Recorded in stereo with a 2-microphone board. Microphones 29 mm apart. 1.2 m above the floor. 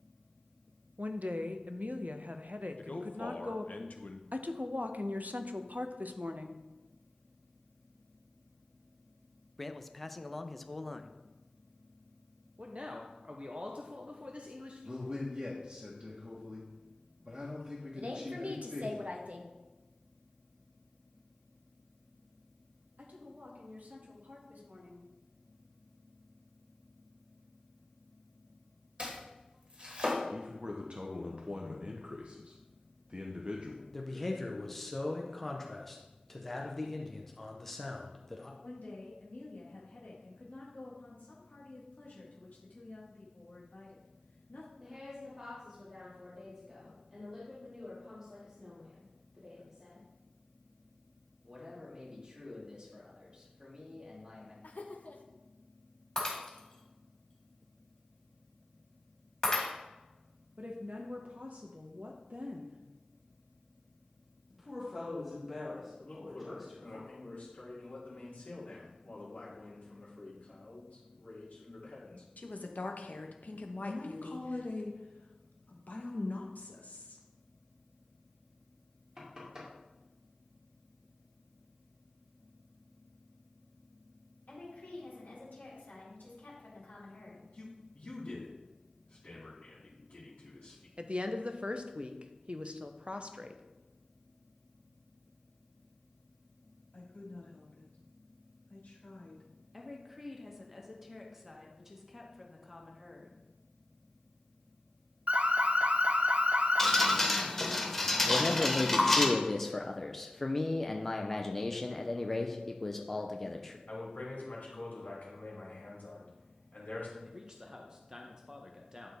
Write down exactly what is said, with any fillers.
One day, Amelia had a headache and could not go. And to an... I took a walk in your Central Park this morning. Grant was passing along his whole line. What now? Are we all to fall before this English... We'll win yet, said Dick hopefully. But I don't think we can achieve anything. It ain't for me to say what I think. I took a walk in your Central Park this morning. Even where the total employment increases, the individual... Their behavior was so in contrast to that of the Indians on the Sound that I... One day, Amelia had a headache and could not go upon some party of pleasure to which the two young people were invited. Nothing... The hares and the foxes were down four days ago, and the liquid manure pumps like a snowman, the bailiff said. Whatever may be true of this for others, for me and my... But if none were possible, what then? The poor fellow was embarrassed. A little perplexed, I think we were starting to let the main sail down, while the black wind from the free clouds raged under the heavens. She was a dark-haired, pink and white beauty. I call it a, a bionopsis. Every creed has an esoteric side which is kept from the common herd. You, you did it, stammered Andy, getting to his feet. At the end of the first week, he was still prostrate. I could not help it. I tried. Every creed has an esoteric side which is kept from the common herd. Whatever may be true of this for others, for me and my imagination, at any rate, it was altogether true. I will bring as much gold as I can lay my hands on, and there's... To reach the house, Diamond's father got down,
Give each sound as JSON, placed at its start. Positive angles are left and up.
{"t": 1.0, "sound": "a woman speaking", "side_deg": -65, "distance_m": 0.6}
{"t": 2.8, "sound": "a man speaking", "side_deg": 60, "distance_m": 0.9}
{"t": 4.3, "sound": "a woman speaking", "side_deg": -65, "distance_m": 0.6}
{"t": 9.6, "sound": "a man speaking", "side_deg": 10, "distance_m": 0.5}
{"t": 12.6, "sound": "a man speaking", "side_deg": -45, "distance_m": 0.7}
{"t": 14.8, "sound": "a man speaking", "side_deg": -40, "distance_m": 1.4}
{"t": 18.0, "sound": "a woman speaking", "side_deg": -55, "distance_m": 1.2}
{"t": 23.0, "sound": "a woman speaking", "side_deg": -70, "distance_m": 2.0}
{"t": 29.0, "sound": "chopping", "side_deg": -40, "distance_m": 1.8}
{"t": 30.3, "sound": "a man speaking", "side_deg": -40, "distance_m": 0.7}
{"t": 33.9, "sound": "a man speaking", "side_deg": 15, "distance_m": 0.9}
{"t": 38.6, "sound": "a woman speaking", "side_deg": 70, "distance_m": 1.5}
{"t": 44.8, "sound": "a woman speaking", "side_deg": -25, "distance_m": 2.0}
{"t": 51.4, "sound": "a man speaking", "side_deg": -35, "distance_m": 3.0}
{"t": 54.6, "sound": "laughter", "side_deg": 65, "distance_m": 0.9}
{"t": 56.2, "sound": "breaking glass", "side_deg": 30, "distance_m": 2.0}
{"t": 60.6, "sound": "a woman speaking", "side_deg": -70, "distance_m": 0.7}
{"t": 64.5, "sound": "a woman speaking", "side_deg": -10, "distance_m": 1.6}
{"t": 66.0, "sound": "a man speaking", "side_deg": 60, "distance_m": 3.0}
{"t": 72.4, "sound": "a woman speaking", "side_deg": 65, "distance_m": 0.9}
{"t": 73.8, "sound": "a woman speaking", "side_deg": 70, "distance_m": 1.4}
{"t": 79.2, "sound": "knocking", "side_deg": -25, "distance_m": 2.5}
{"t": 84.5, "sound": "a woman speaking", "side_deg": 85, "distance_m": 4.0}
{"t": 87.5, "sound": "a man speaking", "side_deg": 65, "distance_m": 2.5}
{"t": 91.0, "sound": "a woman speaking", "side_deg": -40, "distance_m": 0.7}
{"t": 96.9, "sound": "a woman speaking", "side_deg": 85, "distance_m": 4.0}
{"t": 99.7, "sound": "a woman speaking", "side_deg": -10, "distance_m": 1.3}
{"t": 105.3, "sound": "an alarm", "side_deg": -55, "distance_m": 0.5}
{"t": 106.8, "sound": "dripping", "side_deg": 15, "distance_m": 1.1}
{"t": 108.2, "sound": "a man speaking", "side_deg": 15, "distance_m": 0.6}
{"t": 113.9, "sound": "a man speaking", "side_deg": 75, "distance_m": 3.5}
{"t": 117.2, "sound": "a man speaking", "side_deg": -25, "distance_m": 0.7}